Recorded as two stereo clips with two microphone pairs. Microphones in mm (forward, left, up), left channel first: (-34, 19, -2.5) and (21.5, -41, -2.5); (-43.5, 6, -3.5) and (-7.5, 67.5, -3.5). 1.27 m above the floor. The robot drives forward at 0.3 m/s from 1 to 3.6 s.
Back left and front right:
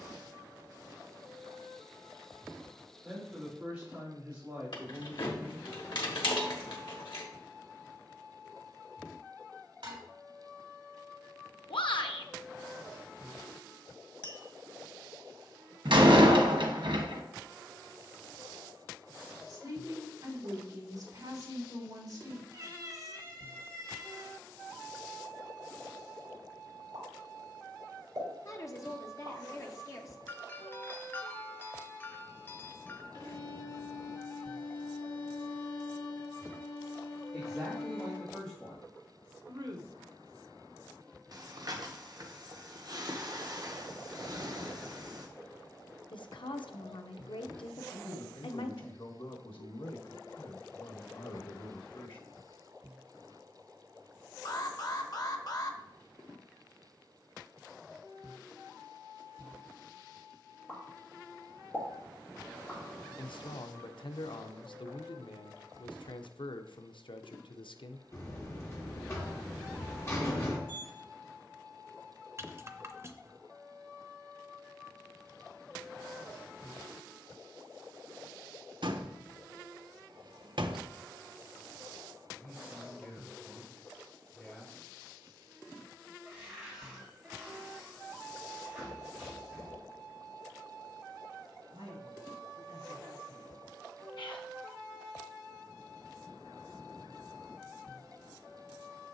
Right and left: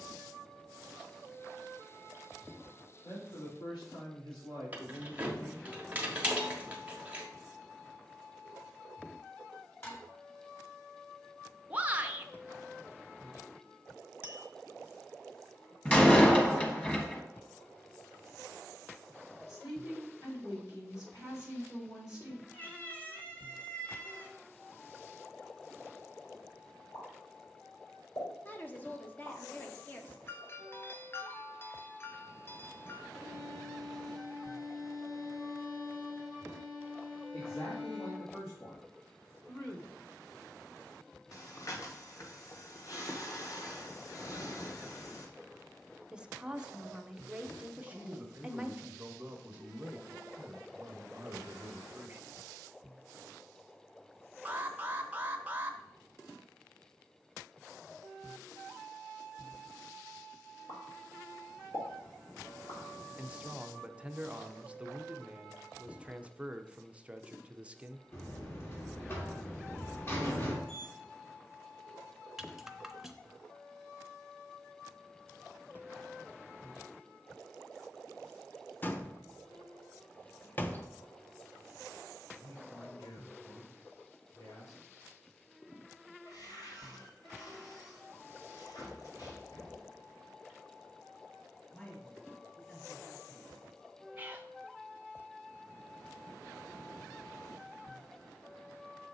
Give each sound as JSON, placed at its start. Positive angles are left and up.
{"t": 3.0, "sound": "a man speaking", "azimuth_deg": -120, "distance_m": 4.0}
{"t": 4.7, "sound": "keys jangling", "azimuth_deg": 130, "distance_m": 1.5}
{"t": 6.2, "sound": "a snare drum", "azimuth_deg": 140, "distance_m": 1.2}
{"t": 9.8, "sound": "dishes clattering", "azimuth_deg": -65, "distance_m": 1.9}
{"t": 11.7, "sound": "a shout", "azimuth_deg": 130, "distance_m": 0.8}
{"t": 14.2, "sound": "tapping", "azimuth_deg": 115, "distance_m": 1.2}
{"t": 15.8, "sound": "a door slam", "azimuth_deg": -50, "distance_m": 1.3}
{"t": 19.5, "sound": "a woman speaking", "azimuth_deg": -90, "distance_m": 3.5}
{"t": 22.5, "sound": "a cat meowing", "azimuth_deg": -60, "distance_m": 1.2}
{"t": 26.9, "sound": "a pop", "azimuth_deg": -90, "distance_m": 2.5}
{"t": 28.4, "sound": "a woman speaking", "azimuth_deg": 175, "distance_m": 0.9}
{"t": 30.3, "sound": "a doorbell", "azimuth_deg": -170, "distance_m": 0.5}
{"t": 33.1, "sound": "a violin", "azimuth_deg": 165, "distance_m": 3.0}
{"t": 37.3, "sound": "a man speaking", "azimuth_deg": -145, "distance_m": 2.5}
{"t": 39.5, "sound": "a woman speaking", "azimuth_deg": -70, "distance_m": 0.9}
{"t": 41.3, "sound": "breathing", "azimuth_deg": -80, "distance_m": 1.0}
{"t": 46.1, "sound": "a woman speaking", "azimuth_deg": 135, "distance_m": 0.7}
{"t": 47.7, "sound": "a man speaking", "azimuth_deg": 130, "distance_m": 1.3}
{"t": 54.5, "sound": "an alarm", "azimuth_deg": 115, "distance_m": 0.8}
{"t": 60.7, "sound": "a pop", "azimuth_deg": -155, "distance_m": 1.9}
{"t": 63.2, "sound": "a man speaking", "azimuth_deg": 130, "distance_m": 0.6}
{"t": 68.1, "sound": "a buzzer", "azimuth_deg": -175, "distance_m": 1.8}
{"t": 70.7, "sound": "a sliding door", "azimuth_deg": 170, "distance_m": 2.5}
{"t": 72.4, "sound": "a rattle", "azimuth_deg": -20, "distance_m": 0.5}
{"t": 78.8, "sound": "a door slam", "azimuth_deg": -55, "distance_m": 0.5}
{"t": 82.3, "sound": "a man speaking", "azimuth_deg": -150, "distance_m": 4.0}
{"t": 86.2, "sound": "a cupboard door", "azimuth_deg": -130, "distance_m": 3.5}
{"t": 91.7, "sound": "a man speaking", "azimuth_deg": -55, "distance_m": 3.5}
{"t": 94.2, "sound": "whispering", "azimuth_deg": 125, "distance_m": 0.8}